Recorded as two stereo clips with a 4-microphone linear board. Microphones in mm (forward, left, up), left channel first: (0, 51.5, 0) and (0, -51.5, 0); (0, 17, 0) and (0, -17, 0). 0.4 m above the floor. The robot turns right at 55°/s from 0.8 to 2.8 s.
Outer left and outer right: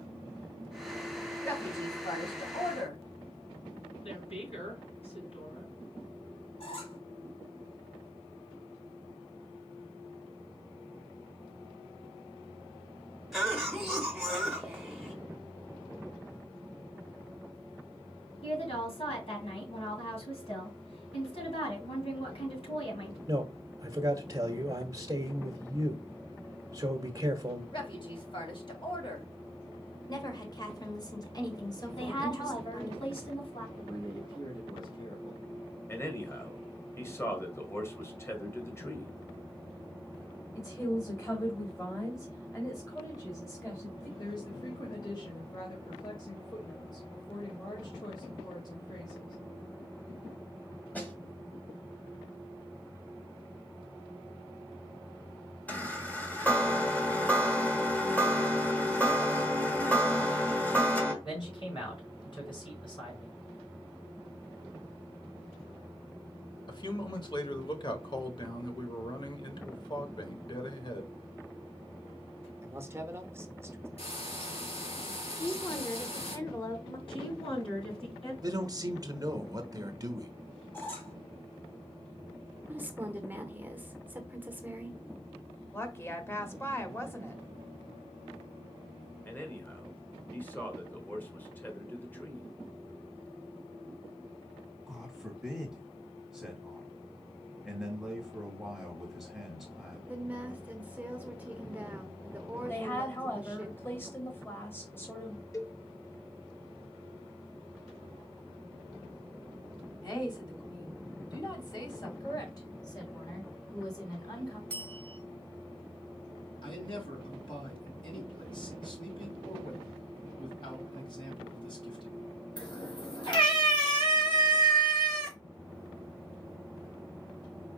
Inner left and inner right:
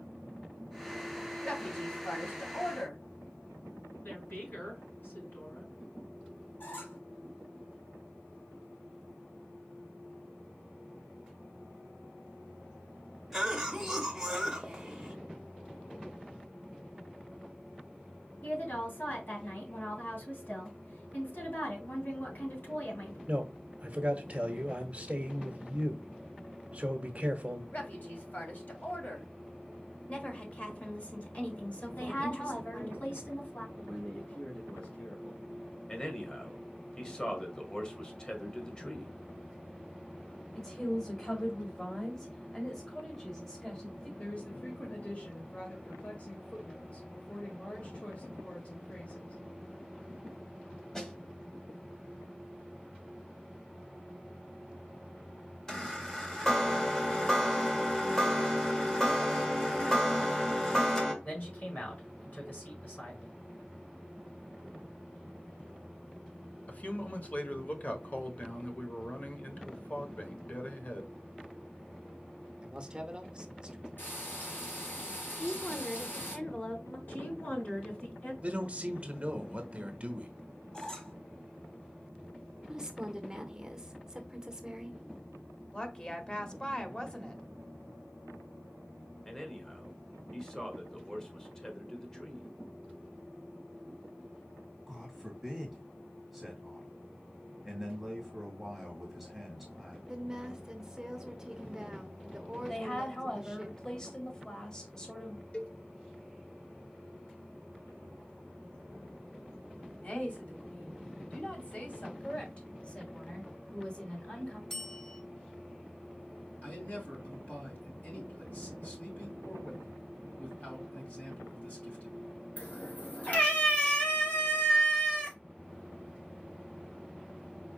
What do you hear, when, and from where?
1.4 s a woman speaking: 20° left, 2.5 m; by 3.0 s 90° left, 2.5 m
4.0 s a woman speaking: 75° left (ahead or behind), 4.5 m
6.6 s a squeak: 65° left (ahead or behind), 2 m
13.3 s a cough: 5° right (ahead or behind), 1.2 m
18.4 s a woman speaking: 70° left (ahead or behind), 2.5 m
23.3 s a man speaking: 30° right (ahead or behind), 1.2 m
27.7 s a woman speaking: 55° left (ahead or behind), 2 m
30.1 s a woman speaking: 40° left (ahead or behind), 1.9 m
31.9 s a woman speaking: 65° left (ahead or behind), 3 m
33.8 s a man speaking: 45° left (ahead or behind), 2.0 m
35.9 s a man speaking: 25° left (ahead or behind), 1.6 m
40.5 s a woman speaking: 25° left (ahead or behind), 2 m
44.2 s a woman speaking: 45° left (ahead or behind), 1.8 m
50.9 s a snare drum: 15° left (ahead or behind), 1.5 m
55.7 s a chime: 15° left (ahead or behind), 1.6 m
61.2 s a man speaking: 55° left (ahead or behind), 3.5 m
66.7 s a man speaking: 50° left (ahead or behind), 1.1 m
72.6 s a man speaking: 25° right (ahead or behind), 0.8 m
74.0 s frying: 75° left (ahead or behind), 2.5 m
75.4 s a woman speaking: 35° left (ahead or behind), 1.1 m
77.1 s a woman speaking: 60° left (ahead or behind), 3 m
78.4 s a man speaking: 40° right (ahead or behind), 1.0 m
80.7 s a squeak: 20° left (ahead or behind), 1.9 m
82.7 s a woman speaking: 20° right (ahead or behind), 1.0 m
85.7 s a woman speaking: 25° left (ahead or behind), 1.1 m
89.2 s a man speaking: 20° left (ahead or behind), 1.4 m
94.9 s a man speaking: centre (ahead or behind), 1.7 m
100.1 s a woman speaking: 15° right (ahead or behind), 0.8 m
102.7 s a woman speaking: 20° left (ahead or behind), 1.5 m
105.5 s a cowbell: 35° left (ahead or behind), 0.7 m
110.0 s a woman speaking: 45° left (ahead or behind), 2.5 m
112.2 s a woman speaking: 40° left (ahead or behind), 3 m
114.7 s a bell: 15° left (ahead or behind), 2.5 m
116.6 s a man speaking: 55° left (ahead or behind), 3 m
122.6 s a cat meowing: 50° left (ahead or behind), 3 m